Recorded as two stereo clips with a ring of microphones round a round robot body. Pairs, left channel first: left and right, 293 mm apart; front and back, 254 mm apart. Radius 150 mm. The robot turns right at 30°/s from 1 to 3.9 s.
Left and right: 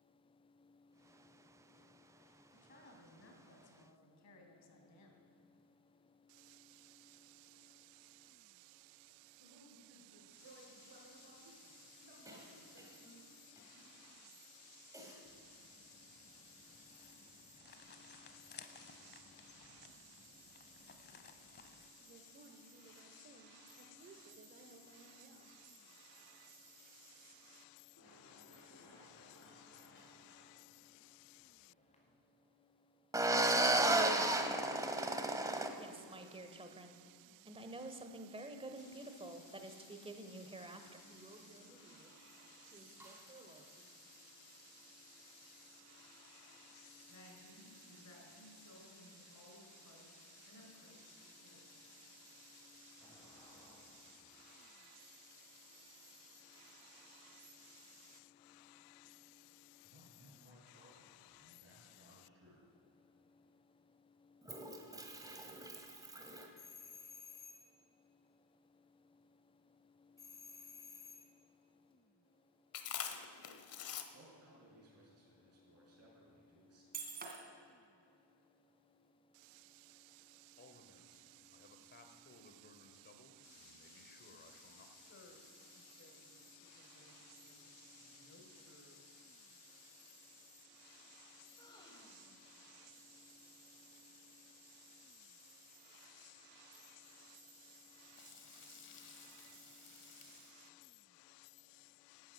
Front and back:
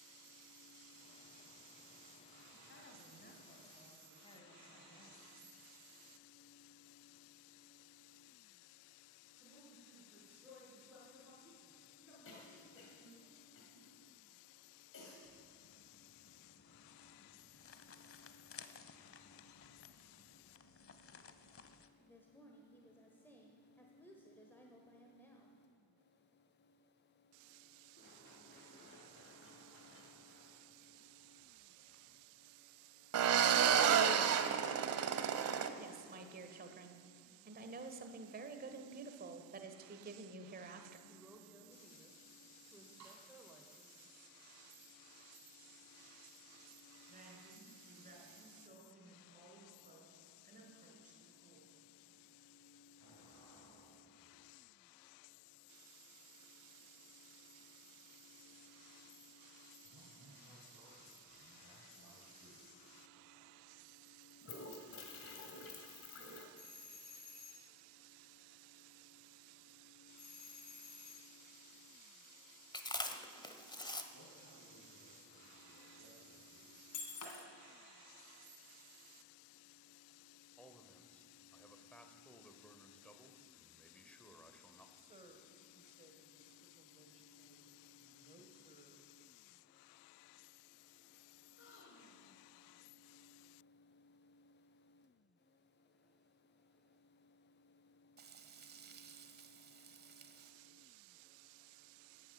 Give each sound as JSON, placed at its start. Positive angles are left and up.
{"t": 2.5, "sound": "a woman speaking", "azimuth_deg": 25, "distance_m": 2.5}
{"t": 9.4, "sound": "a man speaking", "azimuth_deg": -95, "distance_m": 4.5}
{"t": 12.2, "sound": "a cough", "azimuth_deg": -15, "distance_m": 2.0}
{"t": 15.2, "sound": "crumpling", "azimuth_deg": 35, "distance_m": 0.9}
{"t": 22.0, "sound": "a woman speaking", "azimuth_deg": -75, "distance_m": 1.0}
{"t": 28.0, "sound": "running footsteps", "azimuth_deg": 45, "distance_m": 6.5}
{"t": 33.1, "sound": "a drill", "azimuth_deg": -170, "distance_m": 1.0}
{"t": 35.8, "sound": "a woman speaking", "azimuth_deg": -150, "distance_m": 1.2}
{"t": 41.1, "sound": "a woman speaking", "azimuth_deg": -100, "distance_m": 1.3}
{"t": 43.0, "sound": "a snare drum", "azimuth_deg": -170, "distance_m": 3.5}
{"t": 47.1, "sound": "a woman speaking", "azimuth_deg": 120, "distance_m": 4.5}
{"t": 53.0, "sound": "an explosion", "azimuth_deg": 10, "distance_m": 5.0}
{"t": 59.8, "sound": "a man speaking", "azimuth_deg": -135, "distance_m": 5.0}
{"t": 64.4, "sound": "a toilet flushing", "azimuth_deg": -15, "distance_m": 1.8}
{"t": 66.6, "sound": "a doorbell", "azimuth_deg": 20, "distance_m": 1.5}
{"t": 72.7, "sound": "chewing", "azimuth_deg": 70, "distance_m": 1.2}
{"t": 74.1, "sound": "a man speaking", "azimuth_deg": -50, "distance_m": 5.0}
{"t": 76.9, "sound": "breaking glass", "azimuth_deg": -30, "distance_m": 2.0}
{"t": 80.6, "sound": "a man speaking", "azimuth_deg": 80, "distance_m": 1.4}
{"t": 85.0, "sound": "a woman speaking", "azimuth_deg": 125, "distance_m": 1.9}
{"t": 91.4, "sound": "a gasp", "azimuth_deg": 15, "distance_m": 1.7}
{"t": 98.2, "sound": "frying", "azimuth_deg": 135, "distance_m": 1.1}